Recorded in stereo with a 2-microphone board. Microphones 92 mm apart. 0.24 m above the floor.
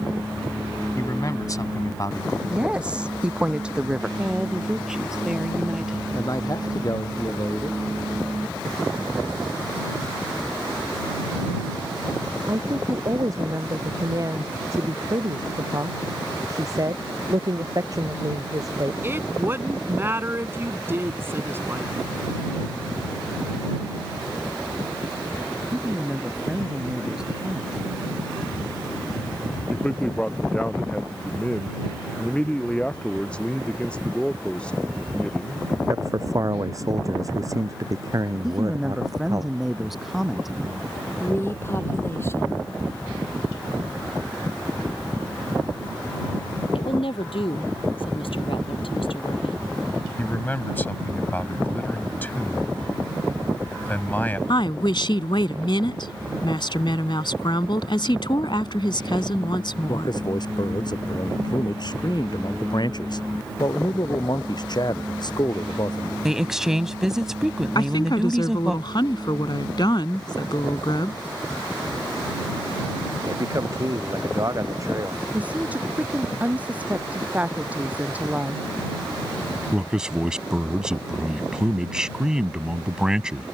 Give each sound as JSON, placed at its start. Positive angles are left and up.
{"t": 1.0, "sound": "a man speaking", "side_deg": 40}
{"t": 2.5, "sound": "a woman speaking", "side_deg": -10}
{"t": 4.2, "sound": "a woman speaking", "side_deg": -5}
{"t": 6.1, "sound": "a man speaking", "side_deg": 40}
{"t": 12.5, "sound": "a woman speaking", "side_deg": -40}
{"t": 19.0, "sound": "a woman speaking", "side_deg": -25}
{"t": 25.7, "sound": "a man speaking", "side_deg": -10}
{"t": 29.7, "sound": "a man speaking", "side_deg": 10}
{"t": 35.9, "sound": "a man speaking", "side_deg": -40}
{"t": 38.4, "sound": "a man speaking", "side_deg": 0}
{"t": 41.2, "sound": "a woman speaking", "side_deg": 25}
{"t": 46.7, "sound": "a woman speaking", "side_deg": 70}
{"t": 50.2, "sound": "a man speaking", "side_deg": 20}
{"t": 54.5, "sound": "a woman speaking", "side_deg": 55}
{"t": 59.9, "sound": "a man speaking", "side_deg": 50}
{"t": 66.2, "sound": "a woman speaking", "side_deg": -5}
{"t": 67.8, "sound": "a woman speaking", "side_deg": 50}
{"t": 73.2, "sound": "a man speaking", "side_deg": -35}
{"t": 75.3, "sound": "a woman speaking", "side_deg": -15}
{"t": 79.7, "sound": "a man speaking", "side_deg": -10}